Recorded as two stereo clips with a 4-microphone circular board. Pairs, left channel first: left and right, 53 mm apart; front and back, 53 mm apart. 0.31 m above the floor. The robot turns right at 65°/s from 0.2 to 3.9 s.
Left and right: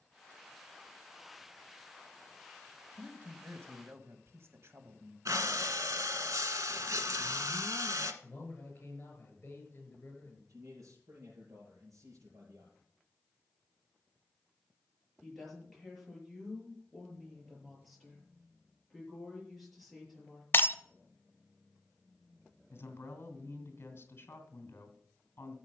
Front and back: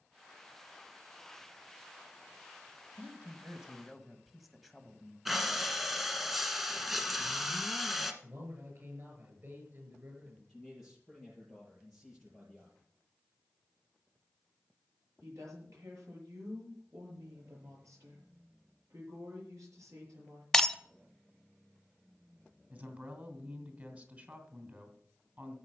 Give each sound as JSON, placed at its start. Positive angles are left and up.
{"t": 3.0, "sound": "a man speaking", "azimuth_deg": -150, "distance_m": 1.6}
{"t": 5.2, "sound": "breathing", "azimuth_deg": -90, "distance_m": 1.1}
{"t": 8.2, "sound": "a man speaking", "azimuth_deg": 145, "distance_m": 6.5}
{"t": 10.5, "sound": "a man speaking", "azimuth_deg": -105, "distance_m": 5.5}
{"t": 15.2, "sound": "a woman speaking", "azimuth_deg": 180, "distance_m": 8.0}
{"t": 20.5, "sound": "breaking glass", "azimuth_deg": 80, "distance_m": 0.8}
{"t": 22.7, "sound": "a woman speaking", "azimuth_deg": 130, "distance_m": 3.0}